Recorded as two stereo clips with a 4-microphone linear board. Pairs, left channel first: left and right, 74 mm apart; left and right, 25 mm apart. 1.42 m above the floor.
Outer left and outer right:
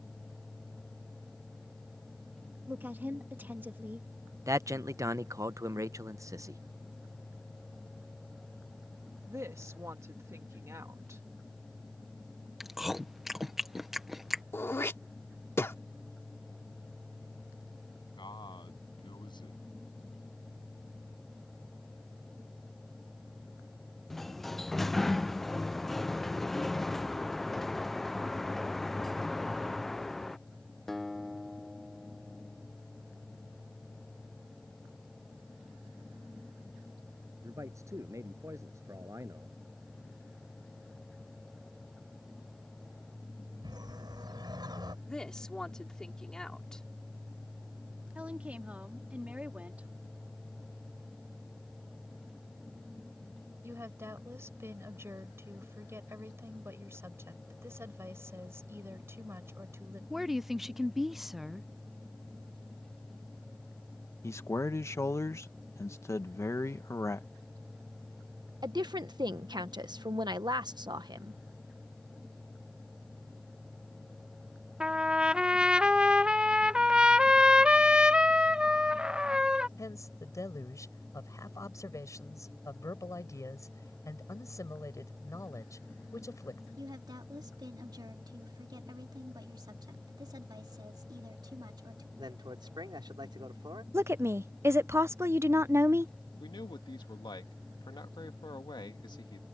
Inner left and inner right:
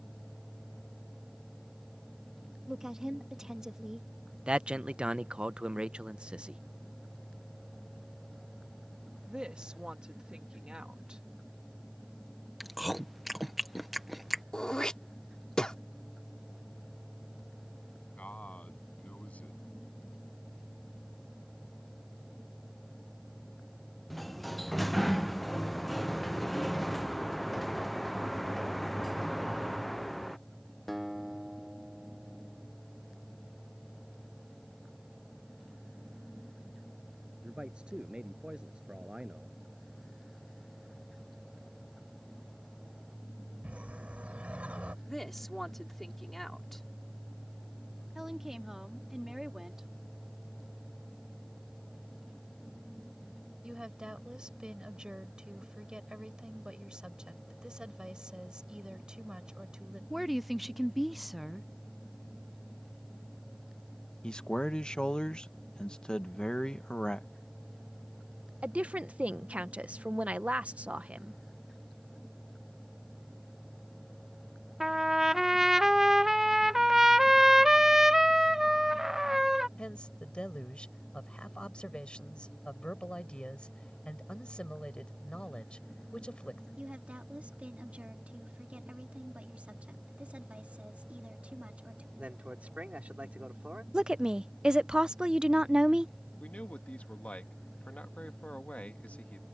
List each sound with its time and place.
2.7 s a woman speaking: 25° right (ahead or behind)
4.5 s a man speaking: 45° right (ahead or behind)
9.3 s a woman speaking: 40° right (ahead or behind)
12.6 s chewing: 5° right (ahead or behind)
14.5 s throat clearing: 35° left (ahead or behind)
18.2 s a man speaking: 90° left
24.1 s a sliding door: 5° left (ahead or behind)
30.9 s a guitar: 5° left (ahead or behind)
37.4 s a man speaking: 45° right (ahead or behind)
43.6 s a whoosh: 70° right (ahead or behind)
45.0 s a woman speaking: 10° left (ahead or behind)
48.1 s a woman speaking: 20° right (ahead or behind)
53.6 s a woman speaking: 35° right (ahead or behind)
60.1 s a woman speaking: 5° right (ahead or behind)
64.2 s a man speaking: 40° left (ahead or behind)
68.6 s a woman speaking: 70° right (ahead or behind)
74.8 s a trumpet: 15° right (ahead or behind)
79.8 s a man speaking: 45° left (ahead or behind)
86.8 s a woman speaking: 65° right (ahead or behind)
92.2 s a man speaking: 80° right
93.9 s a woman speaking: 35° right (ahead or behind)
96.4 s a man speaking: 85° left